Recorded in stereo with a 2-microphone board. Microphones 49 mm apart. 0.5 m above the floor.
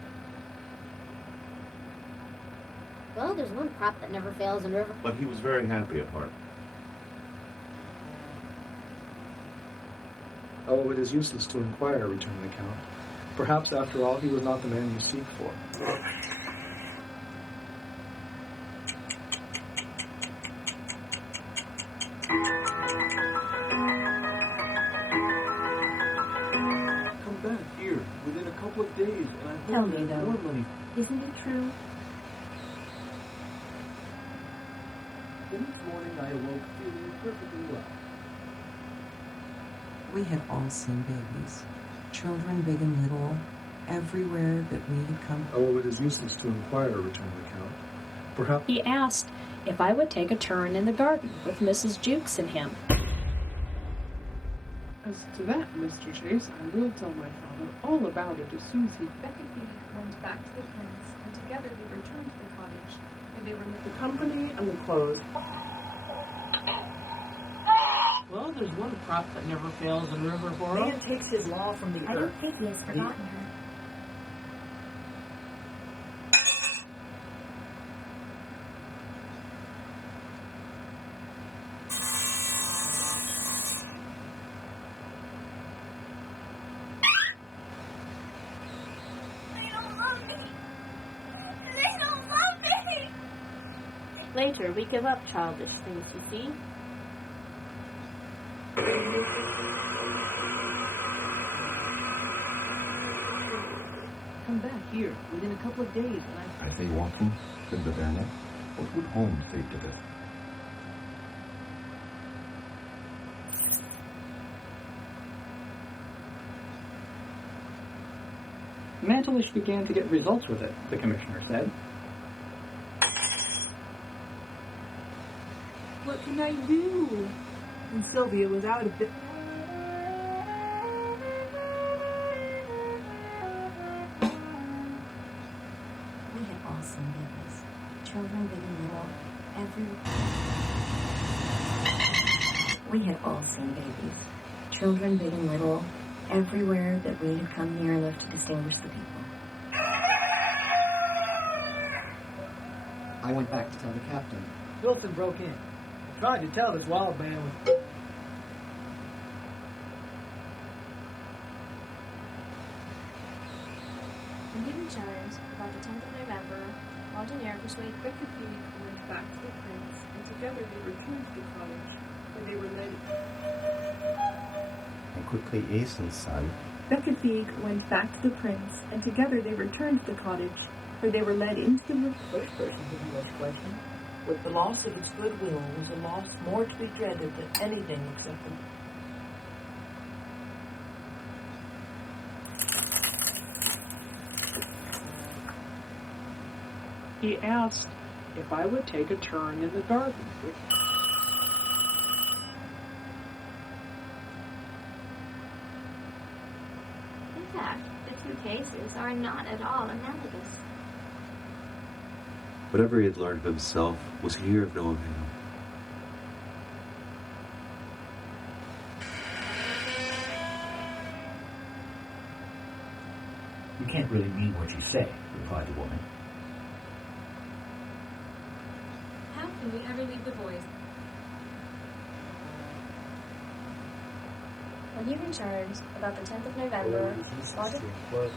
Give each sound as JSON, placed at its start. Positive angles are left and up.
{"t": 3.1, "sound": "a woman speaking", "side_deg": -5, "distance_m": 1.1}
{"t": 5.0, "sound": "a man speaking", "side_deg": 10, "distance_m": 0.9}
{"t": 10.7, "sound": "a man speaking", "side_deg": 20, "distance_m": 0.8}
{"t": 15.7, "sound": "a squeak", "side_deg": -65, "distance_m": 1.5}
{"t": 18.9, "sound": "ticking", "side_deg": 60, "distance_m": 0.6}
{"t": 22.3, "sound": "a piano", "side_deg": 45, "distance_m": 1.7}
{"t": 27.2, "sound": "a man speaking", "side_deg": 20, "distance_m": 0.7}
{"t": 29.7, "sound": "a woman speaking", "side_deg": 20, "distance_m": 1.4}
{"t": 35.5, "sound": "a man speaking", "side_deg": 30, "distance_m": 0.9}
{"t": 40.1, "sound": "a woman speaking", "side_deg": -5, "distance_m": 0.9}
{"t": 45.5, "sound": "a man speaking", "side_deg": -10, "distance_m": 1.3}
{"t": 48.7, "sound": "a woman speaking", "side_deg": 0, "distance_m": 0.7}
{"t": 52.9, "sound": "an explosion", "side_deg": -25, "distance_m": 1.4}
{"t": 55.0, "sound": "a woman speaking", "side_deg": -25, "distance_m": 0.7}
{"t": 59.2, "sound": "a woman speaking", "side_deg": -15, "distance_m": 2.0}
{"t": 63.9, "sound": "a woman speaking", "side_deg": 45, "distance_m": 1.4}
{"t": 65.3, "sound": "a baby crying", "side_deg": -50, "distance_m": 1.4}
{"t": 68.3, "sound": "a woman speaking", "side_deg": -20, "distance_m": 1.5}
{"t": 70.7, "sound": "a man speaking", "side_deg": 35, "distance_m": 0.8}
{"t": 72.1, "sound": "a woman speaking", "side_deg": -40, "distance_m": 1.1}
{"t": 76.3, "sound": "dishes clattering", "side_deg": -60, "distance_m": 1.1}
{"t": 81.9, "sound": "sawing", "side_deg": -50, "distance_m": 1.7}
{"t": 87.0, "sound": "a door slam", "side_deg": 35, "distance_m": 1.5}
{"t": 89.5, "sound": "crying", "side_deg": -50, "distance_m": 1.0}
{"t": 94.3, "sound": "a woman speaking", "side_deg": 30, "distance_m": 0.7}
{"t": 98.8, "sound": "a blender", "side_deg": 45, "distance_m": 1.4}
{"t": 104.4, "sound": "a man speaking", "side_deg": -20, "distance_m": 0.7}
{"t": 106.6, "sound": "a man speaking", "side_deg": 30, "distance_m": 1.3}
{"t": 113.5, "sound": "keys jangling", "side_deg": 20, "distance_m": 1.0}
{"t": 119.0, "sound": "a man speaking", "side_deg": -25, "distance_m": 0.7}
{"t": 123.0, "sound": "cutlery clinking", "side_deg": -60, "distance_m": 0.6}
{"t": 126.0, "sound": "a woman speaking", "side_deg": 40, "distance_m": 1.1}
{"t": 129.2, "sound": "a flute", "side_deg": -50, "distance_m": 0.9}
{"t": 134.2, "sound": "a snare drum", "side_deg": 5, "distance_m": 1.0}
{"t": 136.3, "sound": "a woman speaking", "side_deg": -15, "distance_m": 2.0}
{"t": 140.1, "sound": "a bird", "side_deg": 10, "distance_m": 0.8}
{"t": 142.8, "sound": "a woman speaking", "side_deg": 25, "distance_m": 1.4}
{"t": 149.7, "sound": "a bird", "side_deg": -45, "distance_m": 1.0}
{"t": 153.2, "sound": "a man speaking", "side_deg": -10, "distance_m": 0.9}
{"t": 154.8, "sound": "a man speaking", "side_deg": -30, "distance_m": 1.0}
{"t": 157.7, "sound": "a cowbell", "side_deg": 0, "distance_m": 1.9}
{"t": 164.5, "sound": "a woman speaking", "side_deg": 5, "distance_m": 1.0}
{"t": 168.0, "sound": "a woman speaking", "side_deg": -40, "distance_m": 1.4}
{"t": 173.1, "sound": "a violin", "side_deg": -20, "distance_m": 1.7}
{"t": 175.1, "sound": "a man speaking", "side_deg": 0, "distance_m": 0.9}
{"t": 176.9, "sound": "a woman speaking", "side_deg": 35, "distance_m": 0.8}
{"t": 182.2, "sound": "a man speaking", "side_deg": -45, "distance_m": 1.0}
{"t": 184.4, "sound": "a woman speaking", "side_deg": 30, "distance_m": 1.5}
{"t": 187.5, "sound": "cutlery clinking", "side_deg": 5, "distance_m": 1.4}
{"t": 192.4, "sound": "a crack", "side_deg": 45, "distance_m": 0.9}
{"t": 197.2, "sound": "a woman speaking", "side_deg": 20, "distance_m": 0.6}
{"t": 200.7, "sound": "a phone ringing", "side_deg": -20, "distance_m": 0.8}
{"t": 207.3, "sound": "a woman speaking", "side_deg": -15, "distance_m": 1.8}
{"t": 212.7, "sound": "a man speaking", "side_deg": -10, "distance_m": 0.6}
{"t": 219.0, "sound": "a squeak", "side_deg": 10, "distance_m": 1.0}
{"t": 223.8, "sound": "a man speaking", "side_deg": -45, "distance_m": 0.9}
{"t": 229.3, "sound": "a woman speaking", "side_deg": -10, "distance_m": 2.0}
{"t": 234.9, "sound": "a woman speaking", "side_deg": -15, "distance_m": 1.9}
{"t": 236.8, "sound": "a man speaking", "side_deg": -60, "distance_m": 1.5}